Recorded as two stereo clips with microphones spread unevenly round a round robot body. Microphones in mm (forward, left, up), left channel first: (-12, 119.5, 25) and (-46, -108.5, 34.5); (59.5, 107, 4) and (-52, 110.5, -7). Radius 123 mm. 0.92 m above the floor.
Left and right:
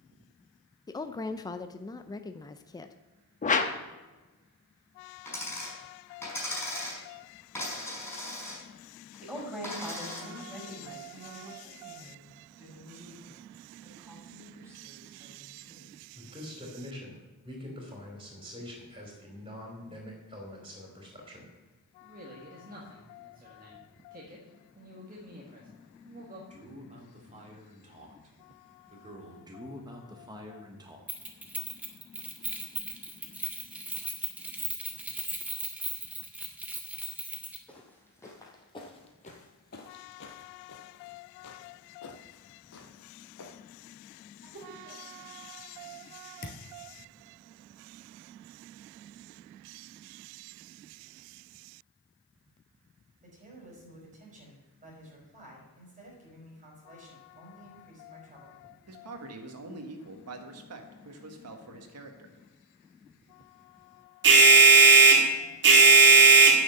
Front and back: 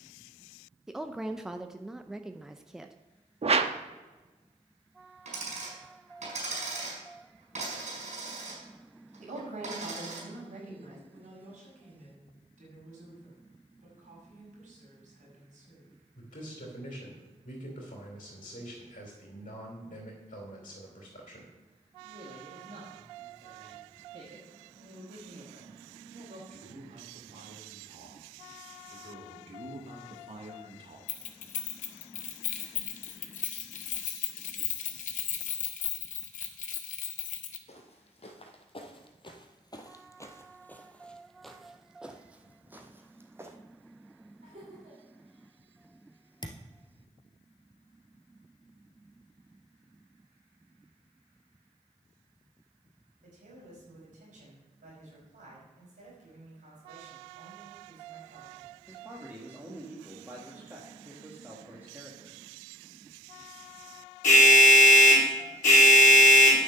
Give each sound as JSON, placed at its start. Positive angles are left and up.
{"t": 0.9, "sound": "a woman speaking", "azimuth_deg": 115, "distance_m": 0.5}
{"t": 3.4, "sound": "a whoosh", "azimuth_deg": 140, "distance_m": 0.9}
{"t": 5.2, "sound": "a dropped coin", "azimuth_deg": 165, "distance_m": 5.0}
{"t": 9.2, "sound": "a woman speaking", "azimuth_deg": 175, "distance_m": 6.0}
{"t": 11.1, "sound": "a woman speaking", "azimuth_deg": -175, "distance_m": 6.0}
{"t": 16.1, "sound": "a man speaking", "azimuth_deg": -25, "distance_m": 2.5}
{"t": 22.0, "sound": "a man speaking", "azimuth_deg": -150, "distance_m": 1.8}
{"t": 26.5, "sound": "a man speaking", "azimuth_deg": -160, "distance_m": 3.0}
{"t": 29.5, "sound": "a man speaking", "azimuth_deg": -170, "distance_m": 1.2}
{"t": 31.1, "sound": "keys jangling", "azimuth_deg": -15, "distance_m": 0.8}
{"t": 37.7, "sound": "footsteps", "azimuth_deg": -5, "distance_m": 2.0}
{"t": 44.4, "sound": "laughter", "azimuth_deg": -140, "distance_m": 3.0}
{"t": 46.4, "sound": "a thud", "azimuth_deg": 30, "distance_m": 1.4}
{"t": 53.2, "sound": "a man speaking", "azimuth_deg": -155, "distance_m": 5.5}
{"t": 58.9, "sound": "a man speaking", "azimuth_deg": -105, "distance_m": 1.6}
{"t": 64.2, "sound": "an alarm", "azimuth_deg": -50, "distance_m": 1.7}